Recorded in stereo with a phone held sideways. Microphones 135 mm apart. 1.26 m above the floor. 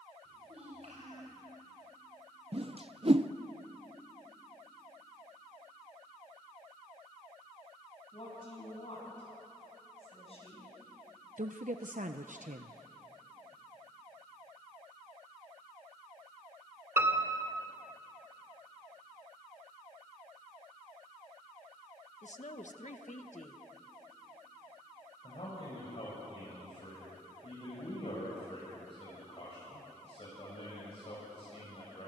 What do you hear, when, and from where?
0.2 s a child speaking: 50° right (ahead or behind), 4.5 m
2.5 s a whoosh: 45° right (ahead or behind), 0.6 m
8.1 s a woman speaking: 50° left (ahead or behind), 9 m
11.4 s a woman speaking: 70° right (ahead or behind), 0.8 m
17.0 s a piano: 20° right (ahead or behind), 2.5 m
22.2 s a woman speaking: 60° left (ahead or behind), 1.5 m
25.2 s a man speaking: 45° left (ahead or behind), 7 m